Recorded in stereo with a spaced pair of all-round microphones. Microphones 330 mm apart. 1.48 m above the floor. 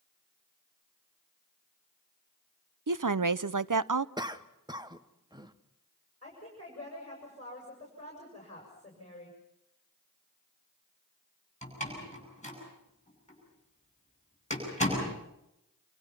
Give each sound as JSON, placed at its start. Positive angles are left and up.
{"t": 2.9, "sound": "a woman speaking", "side_deg": -70, "distance_m": 0.6}
{"t": 4.2, "sound": "a cough", "side_deg": -10, "distance_m": 1.3}
{"t": 6.2, "sound": "a woman speaking", "side_deg": 20, "distance_m": 7.0}
{"t": 11.6, "sound": "a door slam", "side_deg": 20, "distance_m": 9.0}